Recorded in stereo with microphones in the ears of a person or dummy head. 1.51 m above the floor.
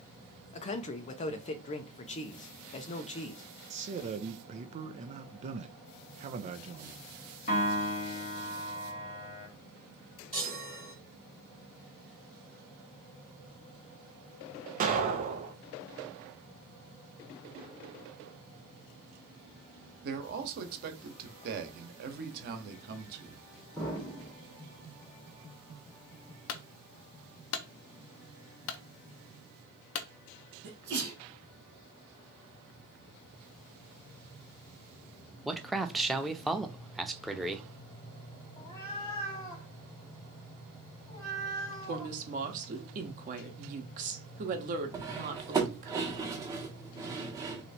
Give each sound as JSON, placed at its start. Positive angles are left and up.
{"t": 0.5, "sound": "a man speaking", "side_deg": 35, "distance_m": 0.6}
{"t": 3.7, "sound": "a man speaking", "side_deg": -35, "distance_m": 0.5}
{"t": 7.5, "sound": "a piano", "side_deg": 30, "distance_m": 1.7}
{"t": 10.3, "sound": "a chime", "side_deg": 5, "distance_m": 2.5}
{"t": 14.8, "sound": "an explosion", "side_deg": -45, "distance_m": 0.6}
{"t": 20.0, "sound": "a man speaking", "side_deg": -50, "distance_m": 0.9}
{"t": 23.8, "sound": "an explosion", "side_deg": 5, "distance_m": 1.8}
{"t": 26.5, "sound": "a clunk", "side_deg": 65, "distance_m": 0.5}
{"t": 30.6, "sound": "a sneeze", "side_deg": -65, "distance_m": 1.9}
{"t": 35.5, "sound": "a man speaking", "side_deg": 5, "distance_m": 0.6}
{"t": 38.6, "sound": "a cat meowing", "side_deg": 15, "distance_m": 1.5}
{"t": 41.9, "sound": "a woman speaking", "side_deg": -40, "distance_m": 0.8}
{"t": 44.9, "sound": "cutlery clinking", "side_deg": -15, "distance_m": 0.8}